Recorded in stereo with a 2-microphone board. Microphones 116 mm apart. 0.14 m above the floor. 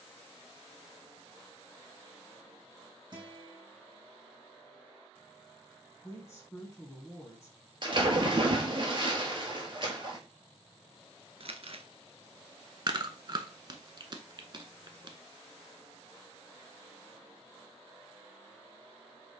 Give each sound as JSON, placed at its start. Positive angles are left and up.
{"t": 3.1, "sound": "a guitar", "side_deg": -35, "distance_m": 3.5}
{"t": 6.0, "sound": "a woman speaking", "side_deg": 25, "distance_m": 1.4}
{"t": 7.8, "sound": "a splash", "side_deg": -45, "distance_m": 1.3}
{"t": 11.4, "sound": "crumpling", "side_deg": -55, "distance_m": 0.7}
{"t": 12.9, "sound": "chewing", "side_deg": -40, "distance_m": 0.7}